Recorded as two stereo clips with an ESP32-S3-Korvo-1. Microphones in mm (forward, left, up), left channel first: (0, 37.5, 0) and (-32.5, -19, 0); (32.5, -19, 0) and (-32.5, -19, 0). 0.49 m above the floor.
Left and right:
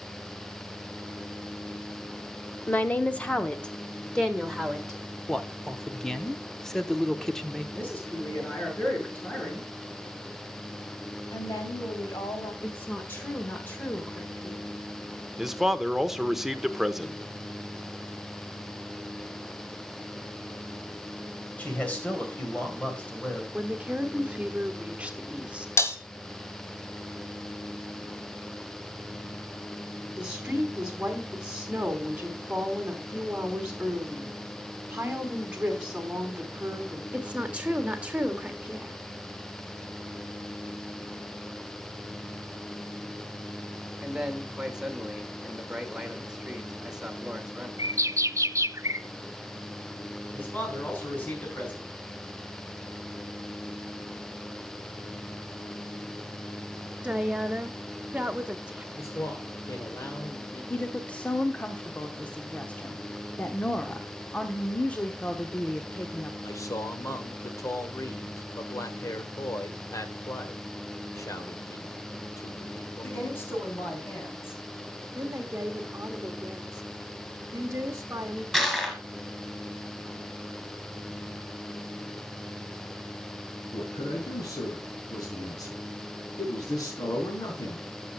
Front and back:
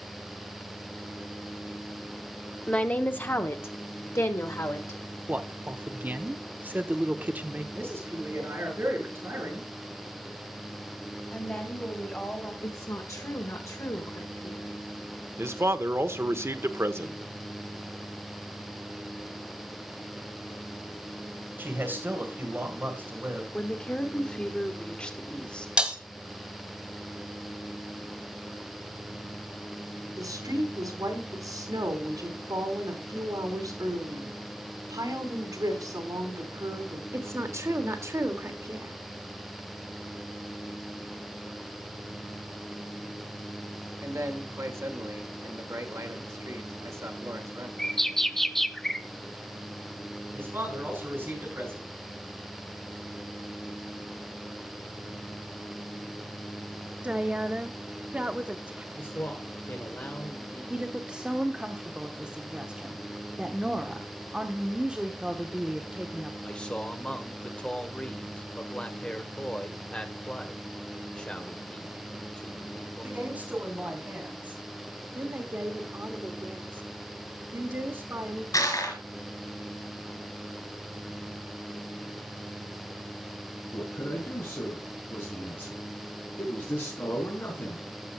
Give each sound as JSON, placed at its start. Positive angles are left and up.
{"t": 2.7, "sound": "a woman speaking", "azimuth_deg": 45, "distance_m": 0.8}
{"t": 5.3, "sound": "a man speaking", "azimuth_deg": 135, "distance_m": 0.9}
{"t": 7.7, "sound": "a man speaking", "azimuth_deg": 125, "distance_m": 7.5}
{"t": 11.3, "sound": "a woman speaking", "azimuth_deg": 70, "distance_m": 3.0}
{"t": 12.6, "sound": "a woman speaking", "azimuth_deg": 10, "distance_m": 1.9}
{"t": 15.4, "sound": "a man speaking", "azimuth_deg": 155, "distance_m": 0.9}
{"t": 21.6, "sound": "a man speaking", "azimuth_deg": 125, "distance_m": 2.5}
{"t": 23.5, "sound": "a woman speaking", "azimuth_deg": -60, "distance_m": 1.3}
{"t": 25.8, "sound": "breaking glass", "azimuth_deg": 105, "distance_m": 1.7}
{"t": 30.2, "sound": "a woman speaking", "azimuth_deg": 170, "distance_m": 3.5}
{"t": 37.1, "sound": "a woman speaking", "azimuth_deg": 175, "distance_m": 1.7}
{"t": 44.0, "sound": "a man speaking", "azimuth_deg": 165, "distance_m": 1.8}
{"t": 47.8, "sound": "a bird", "azimuth_deg": -85, "distance_m": 0.7}
{"t": 50.3, "sound": "a man speaking", "azimuth_deg": 125, "distance_m": 4.5}
{"t": 57.0, "sound": "a woman speaking", "azimuth_deg": -155, "distance_m": 0.7}
{"t": 59.0, "sound": "a man speaking", "azimuth_deg": 45, "distance_m": 1.7}
{"t": 60.7, "sound": "a woman speaking", "azimuth_deg": 110, "distance_m": 0.9}
{"t": 66.4, "sound": "a man speaking", "azimuth_deg": 65, "distance_m": 1.3}
{"t": 73.0, "sound": "a woman speaking", "azimuth_deg": 110, "distance_m": 4.5}
{"t": 75.2, "sound": "a woman speaking", "azimuth_deg": -160, "distance_m": 1.1}
{"t": 78.5, "sound": "crushing", "azimuth_deg": -20, "distance_m": 3.5}
{"t": 83.7, "sound": "a man speaking", "azimuth_deg": 50, "distance_m": 4.0}